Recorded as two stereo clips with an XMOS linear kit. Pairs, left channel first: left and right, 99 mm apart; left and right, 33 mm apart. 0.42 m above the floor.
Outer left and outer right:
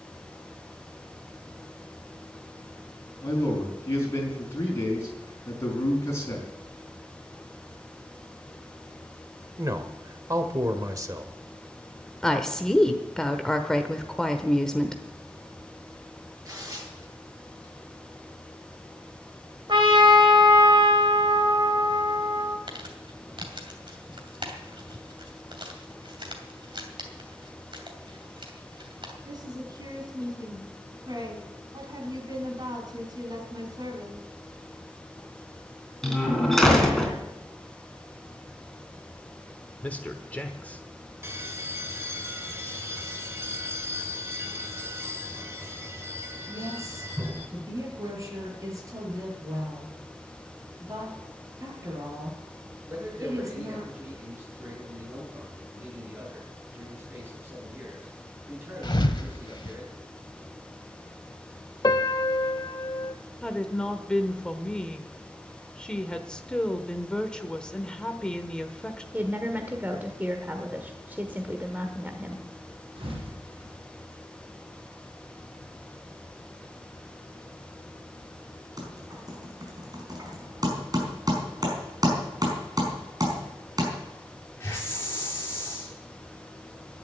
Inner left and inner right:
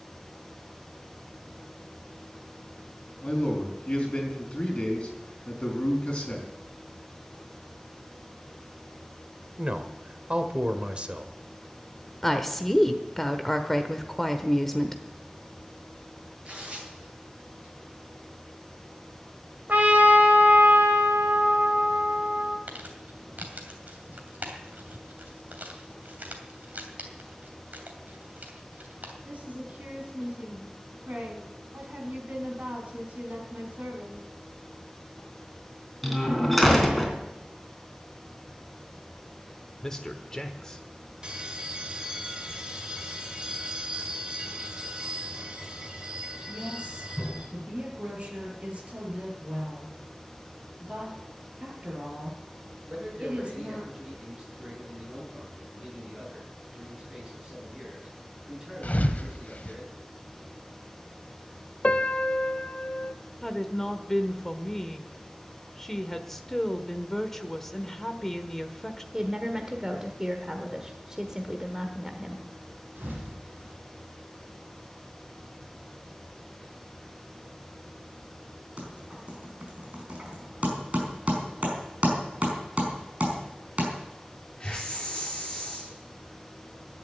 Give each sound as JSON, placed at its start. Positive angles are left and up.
{"t": 3.2, "sound": "a man speaking", "side_deg": 30, "distance_m": 4.5}
{"t": 9.6, "sound": "a man speaking", "side_deg": -35, "distance_m": 1.4}
{"t": 12.2, "sound": "a woman speaking", "side_deg": 5, "distance_m": 1.0}
{"t": 16.4, "sound": "tearing paper", "side_deg": -35, "distance_m": 8.5}
{"t": 19.7, "sound": "a trumpet", "side_deg": -55, "distance_m": 2.5}
{"t": 22.7, "sound": "crumpling", "side_deg": -55, "distance_m": 2.5}
{"t": 29.2, "sound": "a woman speaking", "side_deg": -45, "distance_m": 4.0}
{"t": 36.0, "sound": "a door slam", "side_deg": 5, "distance_m": 3.0}
{"t": 39.8, "sound": "a man speaking", "side_deg": 15, "distance_m": 1.1}
{"t": 41.2, "sound": "a bell", "side_deg": -25, "distance_m": 1.6}
{"t": 46.5, "sound": "a woman speaking", "side_deg": -35, "distance_m": 7.0}
{"t": 52.9, "sound": "a man speaking", "side_deg": -25, "distance_m": 6.5}
{"t": 58.8, "sound": "a thud", "side_deg": 50, "distance_m": 1.2}
{"t": 61.8, "sound": "a piano", "side_deg": 50, "distance_m": 0.6}
{"t": 63.4, "sound": "a woman speaking", "side_deg": 10, "distance_m": 1.2}
{"t": 69.1, "sound": "a woman speaking", "side_deg": -20, "distance_m": 1.2}
{"t": 73.0, "sound": "a thud", "side_deg": -70, "distance_m": 6.5}
{"t": 78.8, "sound": "typing on a keyboard", "side_deg": -40, "distance_m": 5.0}
{"t": 84.6, "sound": "a hiss", "side_deg": 25, "distance_m": 7.0}